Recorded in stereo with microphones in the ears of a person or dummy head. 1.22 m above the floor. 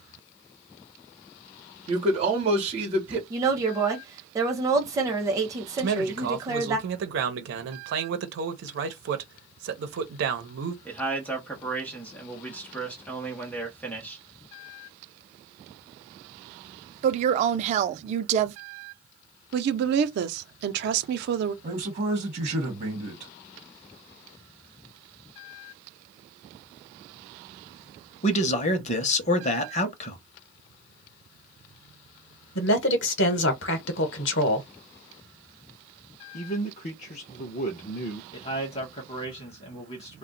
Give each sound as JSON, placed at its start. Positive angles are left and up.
{"t": 1.9, "sound": "a man speaking", "side_deg": -35, "distance_m": 1.2}
{"t": 3.3, "sound": "a woman speaking", "side_deg": -15, "distance_m": 0.7}
{"t": 5.8, "sound": "a man speaking", "side_deg": -65, "distance_m": 0.8}
{"t": 10.8, "sound": "a man speaking", "side_deg": 10, "distance_m": 1.1}
{"t": 17.0, "sound": "a woman speaking", "side_deg": -40, "distance_m": 0.5}
{"t": 19.5, "sound": "a woman speaking", "side_deg": -65, "distance_m": 0.7}
{"t": 21.6, "sound": "a man speaking", "side_deg": -35, "distance_m": 1.5}
{"t": 28.2, "sound": "a man speaking", "side_deg": 40, "distance_m": 0.8}
{"t": 32.5, "sound": "a man speaking", "side_deg": 70, "distance_m": 1.0}
{"t": 36.3, "sound": "a man speaking", "side_deg": 45, "distance_m": 0.6}
{"t": 38.3, "sound": "a man speaking", "side_deg": 35, "distance_m": 0.8}